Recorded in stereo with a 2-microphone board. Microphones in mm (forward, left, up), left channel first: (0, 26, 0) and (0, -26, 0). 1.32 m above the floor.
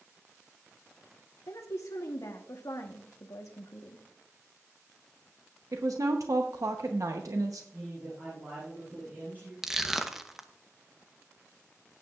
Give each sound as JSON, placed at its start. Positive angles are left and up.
{"t": 1.5, "sound": "a woman speaking", "side_deg": 85, "distance_m": 1.0}
{"t": 5.7, "sound": "a woman speaking", "side_deg": -85, "distance_m": 0.8}
{"t": 7.7, "sound": "a man speaking", "side_deg": -30, "distance_m": 7.5}
{"t": 9.6, "sound": "crushing", "side_deg": -5, "distance_m": 0.8}